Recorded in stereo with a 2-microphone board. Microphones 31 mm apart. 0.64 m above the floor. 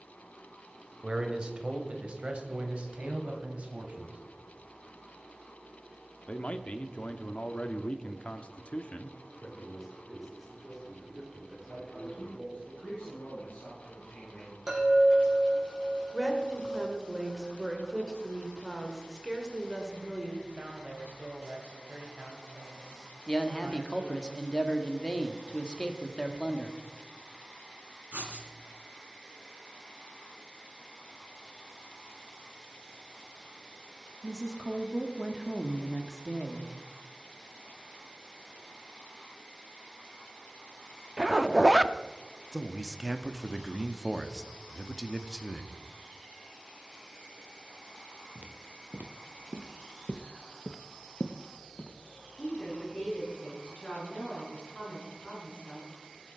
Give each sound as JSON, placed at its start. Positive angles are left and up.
{"t": 1.0, "sound": "a man speaking", "side_deg": -30, "distance_m": 2.5}
{"t": 6.3, "sound": "a man speaking", "side_deg": 45, "distance_m": 1.0}
{"t": 9.4, "sound": "a man speaking", "side_deg": -5, "distance_m": 8.0}
{"t": 11.6, "sound": "a man speaking", "side_deg": 30, "distance_m": 8.0}
{"t": 14.7, "sound": "a chime", "side_deg": -10, "distance_m": 5.0}
{"t": 16.1, "sound": "a woman speaking", "side_deg": -10, "distance_m": 2.0}
{"t": 20.4, "sound": "a man speaking", "side_deg": -55, "distance_m": 3.5}
{"t": 23.3, "sound": "a man speaking", "side_deg": 30, "distance_m": 1.4}
{"t": 28.1, "sound": "writing", "side_deg": -75, "distance_m": 3.0}
{"t": 34.2, "sound": "a woman speaking", "side_deg": 5, "distance_m": 1.2}
{"t": 41.2, "sound": "a zipper", "side_deg": -15, "distance_m": 0.5}
{"t": 42.5, "sound": "a man speaking", "side_deg": -15, "distance_m": 0.9}
{"t": 48.4, "sound": "footsteps", "side_deg": -65, "distance_m": 1.6}
{"t": 52.4, "sound": "a woman speaking", "side_deg": 45, "distance_m": 8.0}